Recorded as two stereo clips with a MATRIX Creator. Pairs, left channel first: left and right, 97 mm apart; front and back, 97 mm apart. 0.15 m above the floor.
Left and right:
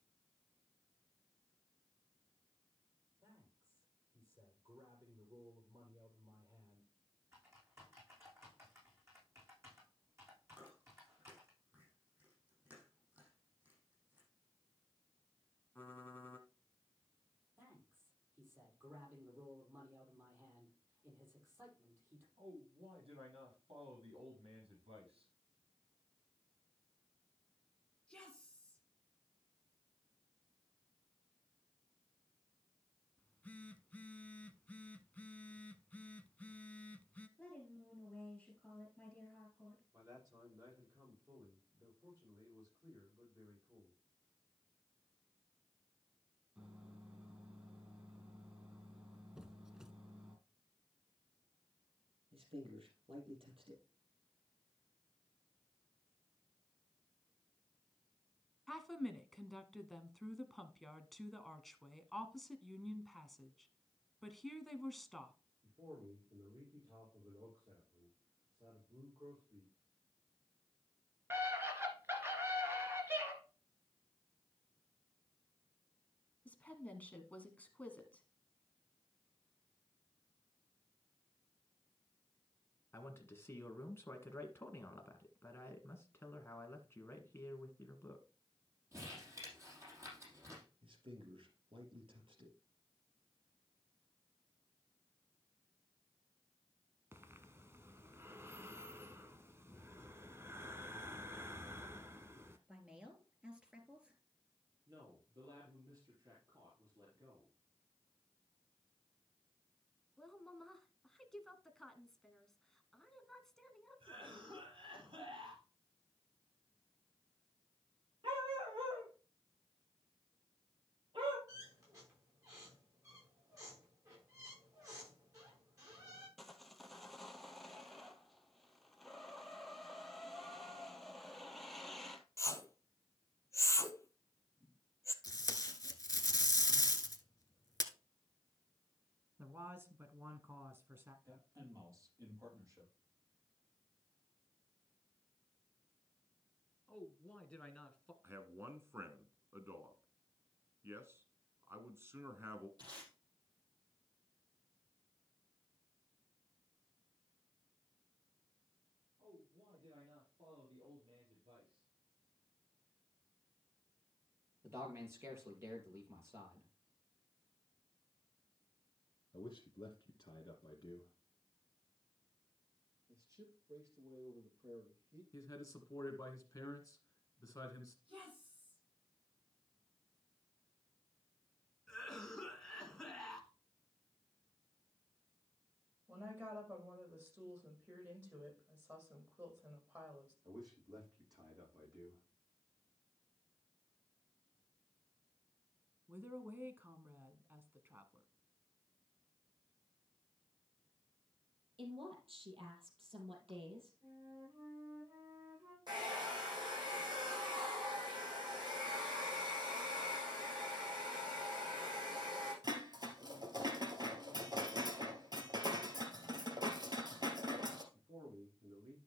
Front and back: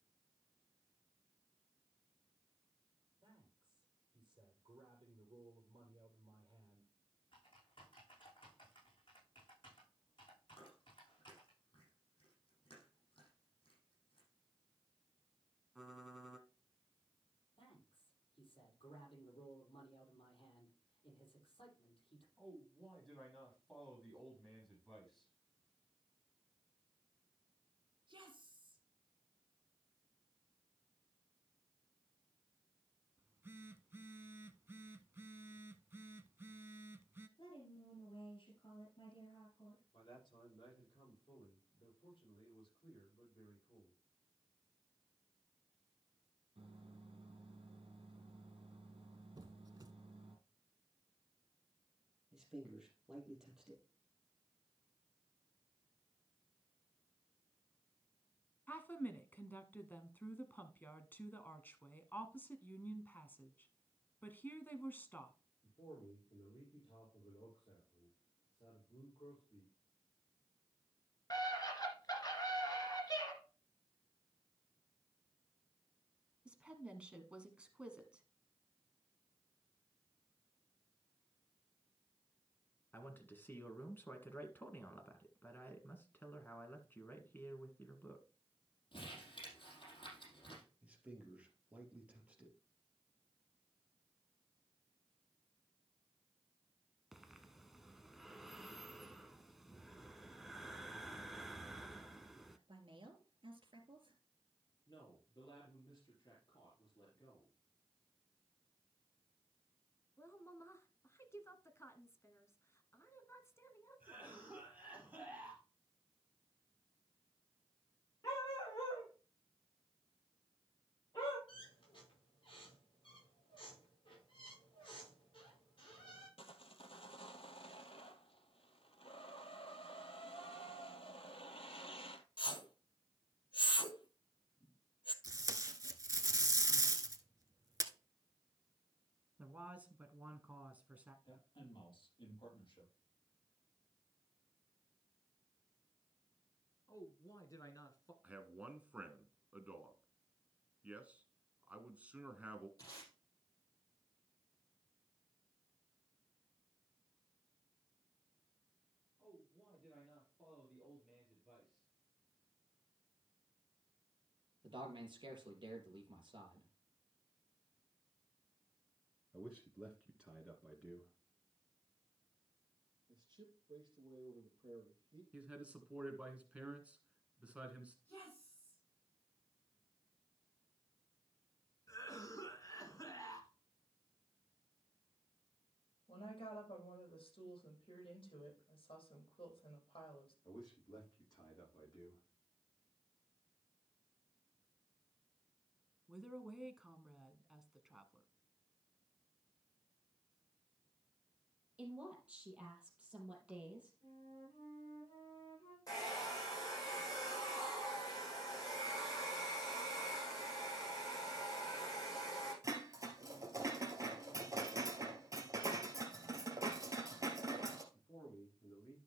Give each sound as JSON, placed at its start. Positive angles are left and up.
{"t": 3.2, "sound": "a man speaking", "azimuth_deg": -145, "distance_m": 4.5}
{"t": 7.3, "sound": "typing on a keyboard", "azimuth_deg": -30, "distance_m": 5.5}
{"t": 10.5, "sound": "chewing", "azimuth_deg": -20, "distance_m": 6.0}
{"t": 15.8, "sound": "typing on a keyboard", "azimuth_deg": 90, "distance_m": 1.3}
{"t": 17.6, "sound": "a man speaking", "azimuth_deg": -25, "distance_m": 5.0}
{"t": 22.4, "sound": "a man speaking", "azimuth_deg": -85, "distance_m": 5.5}
{"t": 28.1, "sound": "a woman speaking", "azimuth_deg": 175, "distance_m": 2.5}
{"t": 33.2, "sound": "a phone buzzing", "azimuth_deg": 145, "distance_m": 0.6}
{"t": 37.4, "sound": "a woman speaking", "azimuth_deg": 10, "distance_m": 2.5}
{"t": 39.9, "sound": "a man speaking", "azimuth_deg": -35, "distance_m": 6.5}
{"t": 46.5, "sound": "a microwave", "azimuth_deg": -170, "distance_m": 3.0}
{"t": 49.4, "sound": "a squeak", "azimuth_deg": -170, "distance_m": 0.6}
{"t": 52.3, "sound": "a man speaking", "azimuth_deg": -95, "distance_m": 3.5}
{"t": 58.7, "sound": "a woman speaking", "azimuth_deg": 5, "distance_m": 1.0}
{"t": 65.6, "sound": "a man speaking", "azimuth_deg": -40, "distance_m": 5.0}
{"t": 71.3, "sound": "a scream", "azimuth_deg": -30, "distance_m": 2.5}
{"t": 76.5, "sound": "a woman speaking", "azimuth_deg": 125, "distance_m": 1.4}
{"t": 82.9, "sound": "a man speaking", "azimuth_deg": 50, "distance_m": 1.5}
{"t": 88.9, "sound": "crumpling", "azimuth_deg": -30, "distance_m": 5.0}
{"t": 90.8, "sound": "a man speaking", "azimuth_deg": -105, "distance_m": 3.5}
{"t": 97.1, "sound": "breathing", "azimuth_deg": -95, "distance_m": 0.9}
{"t": 102.7, "sound": "a woman speaking", "azimuth_deg": -170, "distance_m": 2.5}
{"t": 104.9, "sound": "a man speaking", "azimuth_deg": -45, "distance_m": 3.5}
{"t": 110.2, "sound": "a woman speaking", "azimuth_deg": 10, "distance_m": 1.1}
{"t": 114.0, "sound": "a cough", "azimuth_deg": -110, "distance_m": 4.5}
{"t": 118.2, "sound": "a dog barking", "azimuth_deg": -55, "distance_m": 5.0}
{"t": 121.5, "sound": "a squeak", "azimuth_deg": -35, "distance_m": 7.5}
{"t": 126.4, "sound": "sawing", "azimuth_deg": 0, "distance_m": 0.9}
{"t": 132.4, "sound": "a whoosh", "azimuth_deg": 30, "distance_m": 0.7}
{"t": 135.2, "sound": "tape being pulled", "azimuth_deg": 135, "distance_m": 0.9}
{"t": 139.4, "sound": "a man speaking", "azimuth_deg": -125, "distance_m": 1.1}
{"t": 141.2, "sound": "a man speaking", "azimuth_deg": -35, "distance_m": 4.5}
{"t": 146.9, "sound": "a man speaking", "azimuth_deg": 20, "distance_m": 1.3}
{"t": 148.2, "sound": "a man speaking", "azimuth_deg": -120, "distance_m": 1.3}
{"t": 152.8, "sound": "tape being pulled", "azimuth_deg": -50, "distance_m": 5.0}
{"t": 159.2, "sound": "a man speaking", "azimuth_deg": -90, "distance_m": 4.0}
{"t": 164.6, "sound": "a man speaking", "azimuth_deg": -150, "distance_m": 3.0}
{"t": 169.3, "sound": "a man speaking", "azimuth_deg": 100, "distance_m": 1.6}
{"t": 173.1, "sound": "a man speaking", "azimuth_deg": -145, "distance_m": 3.0}
{"t": 175.3, "sound": "a man speaking", "azimuth_deg": 110, "distance_m": 1.8}
{"t": 178.1, "sound": "a woman speaking", "azimuth_deg": -70, "distance_m": 7.0}
{"t": 181.9, "sound": "a cough", "azimuth_deg": 10, "distance_m": 2.0}
{"t": 186.1, "sound": "a woman speaking", "azimuth_deg": -20, "distance_m": 5.0}
{"t": 190.4, "sound": "a man speaking", "azimuth_deg": -40, "distance_m": 6.5}
{"t": 196.1, "sound": "a woman speaking", "azimuth_deg": -100, "distance_m": 1.1}
{"t": 201.8, "sound": "a woman speaking", "azimuth_deg": -105, "distance_m": 4.0}
{"t": 204.0, "sound": "a flute", "azimuth_deg": -30, "distance_m": 7.5}
{"t": 205.9, "sound": "a hair dryer", "azimuth_deg": -50, "distance_m": 5.0}
{"t": 212.6, "sound": "dishes clattering", "azimuth_deg": -130, "distance_m": 2.0}
{"t": 217.9, "sound": "a man speaking", "azimuth_deg": -60, "distance_m": 5.5}